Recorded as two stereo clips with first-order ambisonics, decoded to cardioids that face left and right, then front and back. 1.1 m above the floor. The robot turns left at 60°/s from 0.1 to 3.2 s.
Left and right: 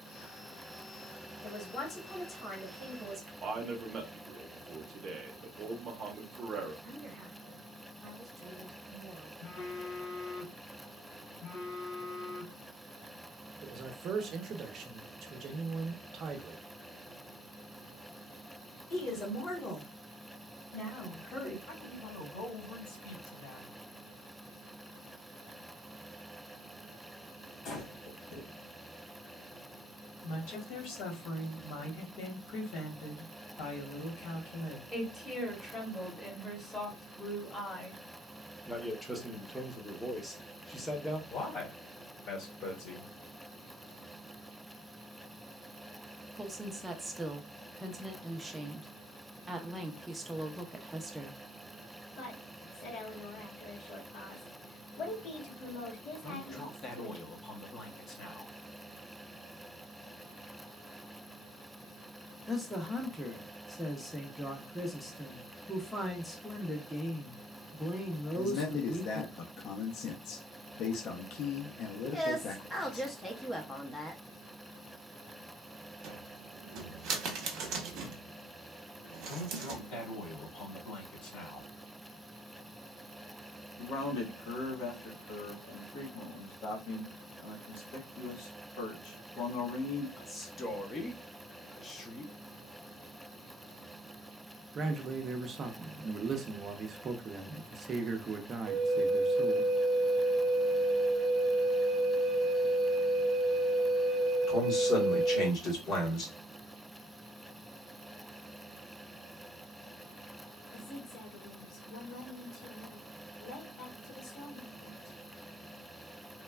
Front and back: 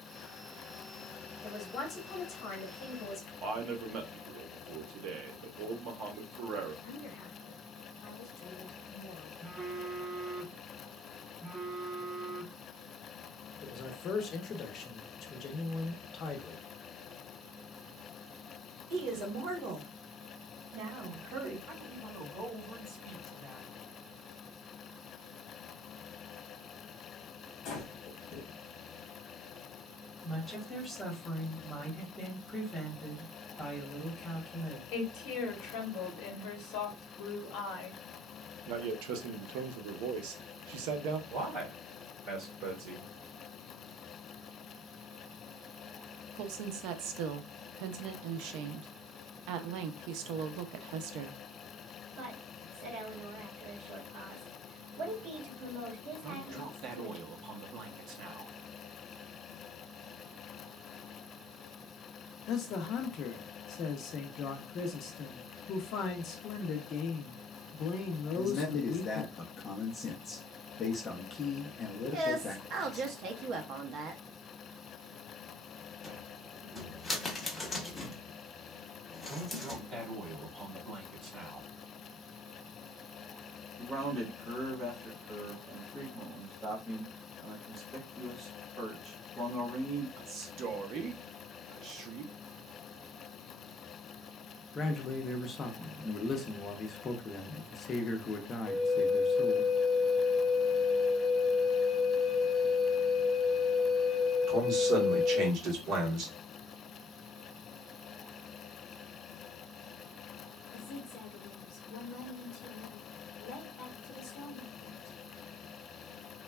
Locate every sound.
1.4 s a man speaking: 60° left, 0.8 m; by 3.3 s 45° right, 0.8 m
3.4 s a man speaking: 150° right, 0.7 m
6.8 s a woman speaking: 20° right, 0.8 m
9.4 s a phone buzzing: 105° left, 2 m
13.6 s a man speaking: 40° right, 0.6 m
18.9 s a woman speaking: 150° left, 1.5 m
21.7 s a woman speaking: 110° left, 2.0 m
27.6 s breathing: 40° left, 1.0 m
30.2 s a woman speaking: 85° left, 1.3 m
34.9 s a woman speaking: 15° left, 1.1 m
38.7 s a man speaking: straight behind, 0.6 m
41.3 s a man speaking: 130° left, 1.9 m
46.4 s a woman speaking: 175° right, 0.5 m
52.2 s a woman speaking: 140° left, 1.7 m
56.2 s a man speaking: 150° left, 0.7 m
62.5 s a man speaking: straight ahead, 0.6 m
68.3 s a man speaking: 65° left, 0.6 m
72.1 s a woman speaking: 170° left, 0.6 m
76.0 s a cupboard door: 75° right, 0.8 m
79.3 s a man speaking: 120° left, 1.9 m
83.8 s a man speaking: 85° left, 1.2 m
90.2 s a man speaking: 155° left, 0.6 m
94.8 s a man speaking: 50° right, 0.5 m
98.7 s a flute: 85° right, 0.6 m
104.5 s a man speaking: 140° left, 1.3 m
110.7 s a woman speaking: 50° left, 0.8 m